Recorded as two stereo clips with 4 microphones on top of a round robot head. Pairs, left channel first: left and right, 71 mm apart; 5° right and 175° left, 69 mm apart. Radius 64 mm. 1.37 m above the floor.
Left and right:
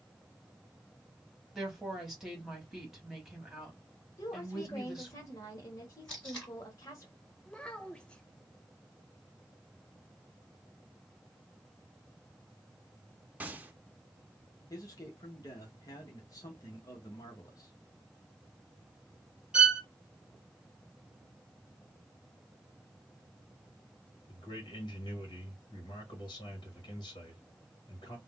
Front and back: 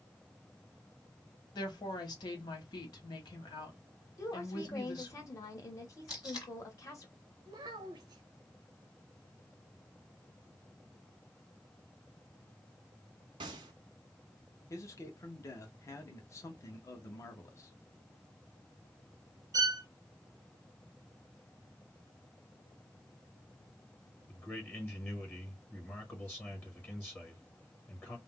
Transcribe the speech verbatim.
Therefore I stayed my feet to make him out. You and with me the santonine in a teaspoonful of castor. Mouse. His escape from death had in it something of the marvelous. With great ingenuity, remarkable scientific insight, and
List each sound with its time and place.
1.6 s a woman speaking: 5° right, 1.3 m
4.2 s a woman speaking: 40° left, 1.3 m
6.1 s tape being pulled: 10° left, 1.8 m
7.5 s a child speaking: 165° left, 0.7 m
13.4 s a gunshot: 160° right, 0.5 m
14.7 s a man speaking: 40° left, 0.9 m
19.5 s a violin: 165° right, 0.8 m
24.3 s a man speaking: 55° left, 1.3 m